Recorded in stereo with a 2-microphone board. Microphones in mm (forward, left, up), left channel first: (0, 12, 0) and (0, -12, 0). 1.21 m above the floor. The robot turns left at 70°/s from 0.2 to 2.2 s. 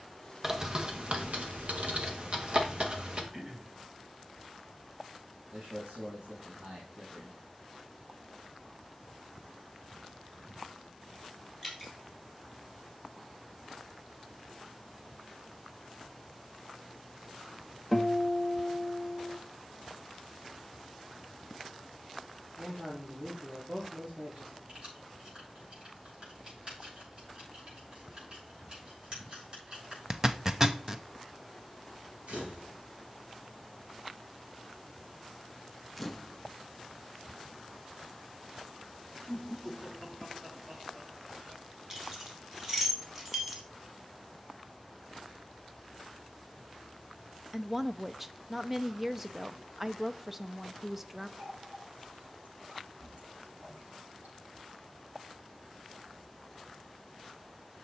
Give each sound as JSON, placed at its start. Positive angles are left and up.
{"t": 0.4, "sound": "a bird", "side_deg": -15, "distance_m": 1.5}
{"t": 3.3, "sound": "throat clearing", "side_deg": -30, "distance_m": 1.5}
{"t": 5.5, "sound": "a man speaking", "side_deg": -70, "distance_m": 3.0}
{"t": 11.6, "sound": "dripping", "side_deg": -10, "distance_m": 4.0}
{"t": 17.9, "sound": "a guitar", "side_deg": -20, "distance_m": 1.9}
{"t": 22.6, "sound": "a man speaking", "side_deg": -65, "distance_m": 3.0}
{"t": 24.7, "sound": "keys jangling", "side_deg": -35, "distance_m": 7.0}
{"t": 30.1, "sound": "a zipper", "side_deg": -25, "distance_m": 0.6}
{"t": 32.3, "sound": "a camera shutter", "side_deg": -70, "distance_m": 4.0}
{"t": 36.0, "sound": "a camera shutter", "side_deg": 0, "distance_m": 0.6}
{"t": 39.3, "sound": "laughter", "side_deg": -10, "distance_m": 3.5}
{"t": 41.9, "sound": "keys jangling", "side_deg": -15, "distance_m": 2.0}
{"t": 47.5, "sound": "a woman speaking", "side_deg": -10, "distance_m": 0.6}
{"t": 51.4, "sound": "a running tap", "side_deg": -85, "distance_m": 5.0}